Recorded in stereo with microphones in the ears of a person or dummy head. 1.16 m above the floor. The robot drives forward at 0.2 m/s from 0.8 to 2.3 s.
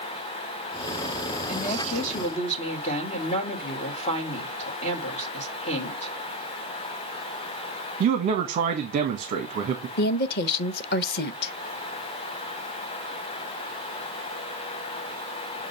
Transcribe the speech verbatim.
In that case, you will lose me again, and none of you will find me till Ambrose is hanged. You have never tried to demonstrate what hypno- The invitations are sent.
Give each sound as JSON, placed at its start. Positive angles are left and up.
{"t": 1.5, "sound": "a woman speaking", "side_deg": 30, "distance_m": 1.5}
{"t": 8.0, "sound": "a man speaking", "side_deg": -50, "distance_m": 1.0}
{"t": 10.0, "sound": "a woman speaking", "side_deg": 60, "distance_m": 0.6}